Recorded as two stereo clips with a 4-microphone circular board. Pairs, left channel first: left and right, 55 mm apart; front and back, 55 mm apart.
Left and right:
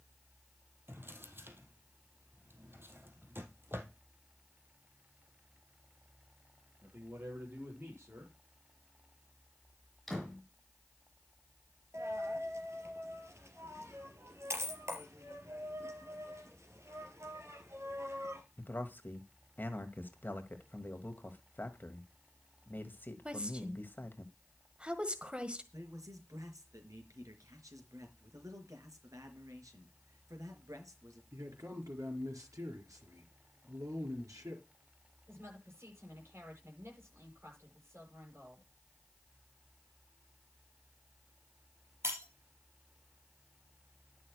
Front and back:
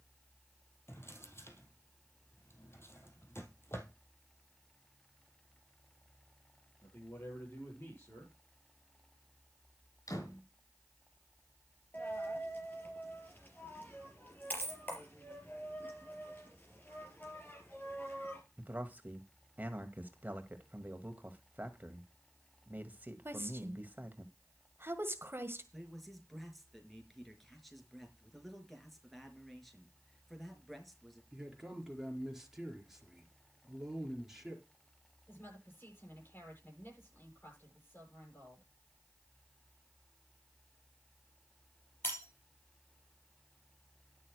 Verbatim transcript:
Nothing whatever to do with me, sir. Brovsky, anarchist delegate from the Obukhov factory, made a seat Question. for me beside him. How was Christ... It was his breast that made Peter catch his breath with a little gasp of admiration, for that breast was a... He had come to them mysteriously, alone in the ship. His mother precedes him in a carriage magnificently encrusted with silver and gold.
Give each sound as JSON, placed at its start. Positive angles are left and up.
{"t": 0.9, "sound": "a drawer", "azimuth_deg": -45, "distance_m": 2.5}
{"t": 6.8, "sound": "a man speaking", "azimuth_deg": -40, "distance_m": 7.5}
{"t": 10.1, "sound": "a door slam", "azimuth_deg": 0, "distance_m": 4.0}
{"t": 11.9, "sound": "a dropped coin", "azimuth_deg": -55, "distance_m": 4.0}
{"t": 18.6, "sound": "a man speaking", "azimuth_deg": 130, "distance_m": 1.6}
{"t": 23.2, "sound": "a woman speaking", "azimuth_deg": -155, "distance_m": 1.6}
{"t": 25.7, "sound": "a man speaking", "azimuth_deg": -90, "distance_m": 4.0}
{"t": 31.3, "sound": "a man speaking", "azimuth_deg": -95, "distance_m": 4.0}
{"t": 35.3, "sound": "a woman speaking", "azimuth_deg": -50, "distance_m": 9.5}
{"t": 42.0, "sound": "breaking glass", "azimuth_deg": -50, "distance_m": 5.0}